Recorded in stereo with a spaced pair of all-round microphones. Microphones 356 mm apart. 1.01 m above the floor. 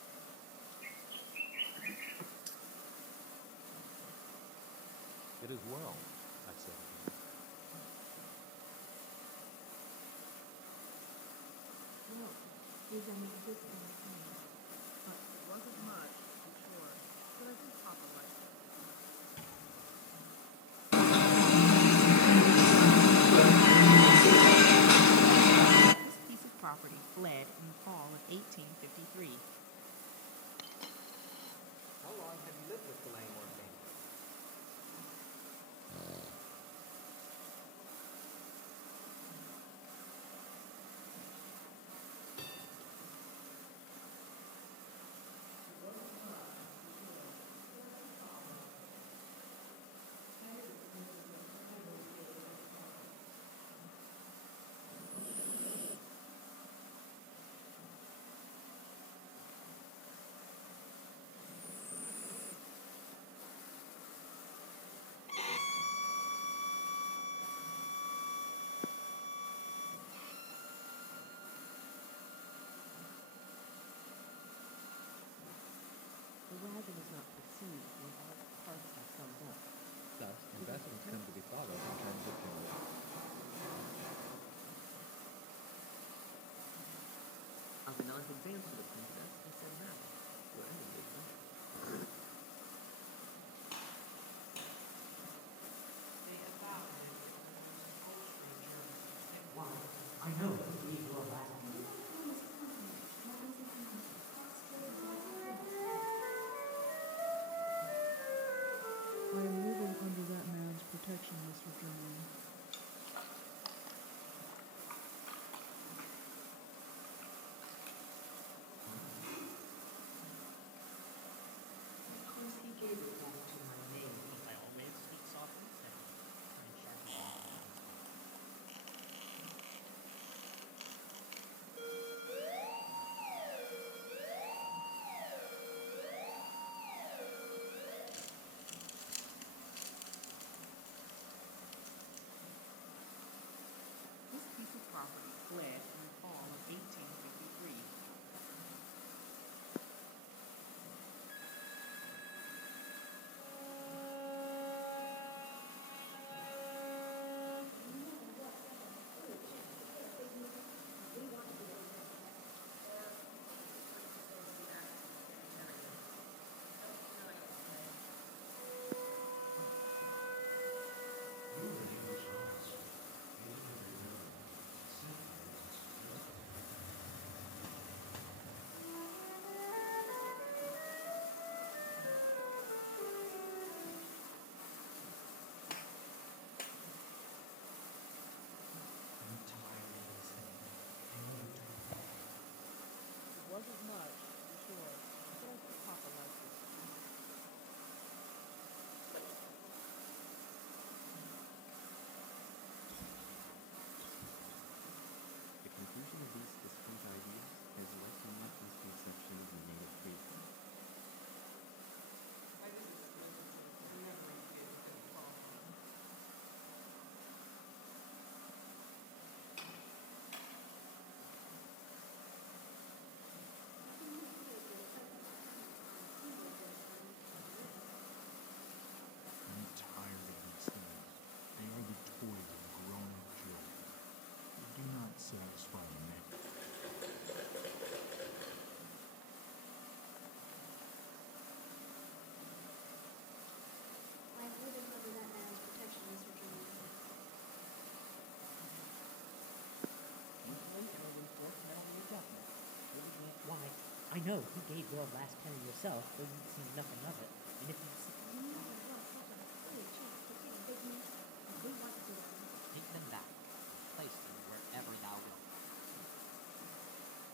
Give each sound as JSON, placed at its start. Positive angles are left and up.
{"t": 0.8, "sound": "a bird", "side_deg": -30, "distance_m": 0.5}
{"t": 2.5, "sound": "keys jangling", "side_deg": -40, "distance_m": 0.7}
{"t": 5.4, "sound": "a man speaking", "side_deg": -10, "distance_m": 0.6}
{"t": 12.1, "sound": "a woman speaking", "side_deg": -45, "distance_m": 1.5}
{"t": 15.3, "sound": "a woman speaking", "side_deg": 40, "distance_m": 1.3}
{"t": 19.4, "sound": "tapping", "side_deg": 35, "distance_m": 8.5}
{"t": 20.9, "sound": "an alarm", "side_deg": 50, "distance_m": 0.5}
{"t": 26.0, "sound": "a woman speaking", "side_deg": -55, "distance_m": 0.6}
{"t": 30.6, "sound": "a dropped coin", "side_deg": 60, "distance_m": 0.6}
{"t": 32.0, "sound": "a man speaking", "side_deg": 5, "distance_m": 3.0}
{"t": 35.9, "sound": "a squeak", "side_deg": 10, "distance_m": 1.9}
{"t": 42.4, "sound": "a bell", "side_deg": 40, "distance_m": 3.5}
{"t": 45.7, "sound": "a woman speaking", "side_deg": -30, "distance_m": 6.0}
{"t": 50.4, "sound": "a woman speaking", "side_deg": -45, "distance_m": 6.5}
{"t": 54.9, "sound": "breathing", "side_deg": -15, "distance_m": 0.8}
{"t": 61.4, "sound": "breathing", "side_deg": 5, "distance_m": 0.9}
{"t": 65.3, "sound": "a violin", "side_deg": 15, "distance_m": 0.7}
{"t": 70.1, "sound": "a violin", "side_deg": -60, "distance_m": 2.0}
{"t": 76.5, "sound": "a man speaking", "side_deg": -10, "distance_m": 1.0}
{"t": 80.2, "sound": "a man speaking", "side_deg": -25, "distance_m": 1.0}
{"t": 81.7, "sound": "sawing", "side_deg": -20, "distance_m": 7.0}
{"t": 87.9, "sound": "a man speaking", "side_deg": 45, "distance_m": 1.3}
{"t": 91.7, "sound": "writing", "side_deg": 35, "distance_m": 0.7}
{"t": 93.7, "sound": "a gunshot", "side_deg": 45, "distance_m": 5.0}
{"t": 96.2, "sound": "a woman speaking", "side_deg": -75, "distance_m": 3.5}
{"t": 99.5, "sound": "a man speaking", "side_deg": -10, "distance_m": 9.0}
{"t": 101.6, "sound": "a woman speaking", "side_deg": -20, "distance_m": 7.5}
{"t": 104.9, "sound": "a flute", "side_deg": -10, "distance_m": 10.0}
{"t": 109.3, "sound": "a woman speaking", "side_deg": -35, "distance_m": 0.5}
{"t": 112.7, "sound": "footsteps", "side_deg": 50, "distance_m": 1.9}
{"t": 118.9, "sound": "breathing", "side_deg": -80, "distance_m": 5.5}
{"t": 122.1, "sound": "a woman speaking", "side_deg": 60, "distance_m": 4.0}
{"t": 124.3, "sound": "a man speaking", "side_deg": -70, "distance_m": 1.2}
{"t": 127.1, "sound": "a squeak", "side_deg": -15, "distance_m": 1.3}
{"t": 131.8, "sound": "a siren", "side_deg": -20, "distance_m": 4.0}
{"t": 138.1, "sound": "crumpling", "side_deg": 40, "distance_m": 2.0}
{"t": 144.3, "sound": "a woman speaking", "side_deg": -50, "distance_m": 1.5}
{"t": 151.3, "sound": "a phone ringing", "side_deg": 65, "distance_m": 6.5}
{"t": 153.4, "sound": "a violin", "side_deg": 10, "distance_m": 3.5}
{"t": 157.7, "sound": "a woman speaking", "side_deg": 20, "distance_m": 6.0}
{"t": 162.8, "sound": "a woman speaking", "side_deg": -35, "distance_m": 6.5}
{"t": 168.5, "sound": "a flute", "side_deg": -20, "distance_m": 7.0}
{"t": 171.5, "sound": "a man speaking", "side_deg": -75, "distance_m": 9.0}
{"t": 176.3, "sound": "a hiss", "side_deg": 85, "distance_m": 1.8}
{"t": 178.7, "sound": "a flute", "side_deg": 80, "distance_m": 3.5}
{"t": 185.7, "sound": "a gunshot", "side_deg": 25, "distance_m": 0.8}
{"t": 189.2, "sound": "a man speaking", "side_deg": 75, "distance_m": 5.0}
{"t": 191.8, "sound": "a drawer", "side_deg": 25, "distance_m": 2.0}
{"t": 193.3, "sound": "a woman speaking", "side_deg": 15, "distance_m": 1.0}
{"t": 199.1, "sound": "a whoosh", "side_deg": 40, "distance_m": 1.5}
{"t": 202.9, "sound": "a cough", "side_deg": -50, "distance_m": 1.3}
{"t": 205.6, "sound": "a man speaking", "side_deg": 60, "distance_m": 0.8}
{"t": 212.6, "sound": "a woman speaking", "side_deg": -80, "distance_m": 4.0}
{"t": 219.6, "sound": "a clap", "side_deg": -20, "distance_m": 10.0}
{"t": 223.8, "sound": "a woman speaking", "side_deg": -40, "distance_m": 2.5}
{"t": 229.5, "sound": "a man speaking", "side_deg": 70, "distance_m": 0.9}
{"t": 236.3, "sound": "cutlery clinking", "side_deg": 5, "distance_m": 7.0}
{"t": 244.3, "sound": "a woman speaking", "side_deg": -25, "distance_m": 3.5}
{"t": 250.4, "sound": "a man speaking", "side_deg": 80, "distance_m": 1.0}
{"t": 253.4, "sound": "a man speaking", "side_deg": -20, "distance_m": 1.0}
{"t": 258.2, "sound": "a woman speaking", "side_deg": -45, "distance_m": 1.8}
{"t": 262.7, "sound": "a man speaking", "side_deg": -70, "distance_m": 0.6}